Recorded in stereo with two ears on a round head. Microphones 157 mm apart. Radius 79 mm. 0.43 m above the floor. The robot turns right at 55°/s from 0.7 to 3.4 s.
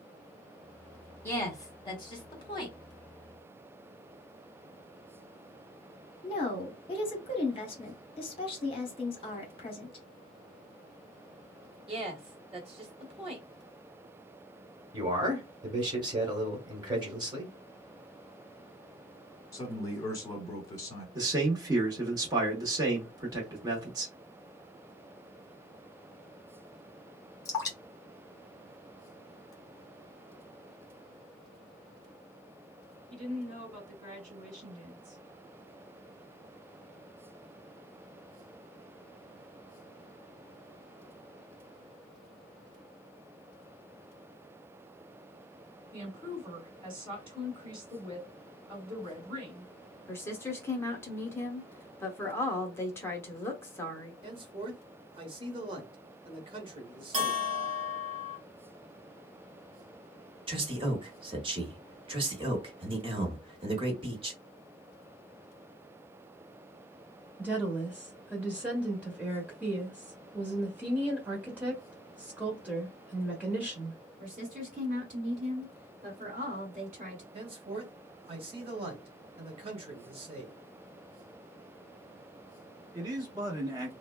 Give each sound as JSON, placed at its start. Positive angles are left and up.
{"t": 1.2, "sound": "a woman speaking", "side_deg": 15, "distance_m": 1.2}
{"t": 6.2, "sound": "a woman speaking", "side_deg": 30, "distance_m": 0.9}
{"t": 11.9, "sound": "a woman speaking", "side_deg": -35, "distance_m": 1.2}
{"t": 14.9, "sound": "a man speaking", "side_deg": -25, "distance_m": 1.3}
{"t": 19.5, "sound": "a man speaking", "side_deg": 20, "distance_m": 1.3}
{"t": 21.1, "sound": "a man speaking", "side_deg": -20, "distance_m": 0.7}
{"t": 27.4, "sound": "dripping", "side_deg": 20, "distance_m": 1.0}
{"t": 33.1, "sound": "a woman speaking", "side_deg": -40, "distance_m": 1.8}
{"t": 45.9, "sound": "a woman speaking", "side_deg": -30, "distance_m": 1.8}
{"t": 50.1, "sound": "a woman speaking", "side_deg": 15, "distance_m": 0.7}
{"t": 54.2, "sound": "a man speaking", "side_deg": -30, "distance_m": 0.9}
{"t": 57.1, "sound": "a bell", "side_deg": -35, "distance_m": 1.4}
{"t": 60.5, "sound": "a man speaking", "side_deg": -30, "distance_m": 1.2}
{"t": 67.4, "sound": "a woman speaking", "side_deg": -10, "distance_m": 0.9}
{"t": 74.2, "sound": "a woman speaking", "side_deg": -45, "distance_m": 1.7}
{"t": 77.3, "sound": "a man speaking", "side_deg": -35, "distance_m": 1.3}
{"t": 82.9, "sound": "a man speaking", "side_deg": -25, "distance_m": 1.1}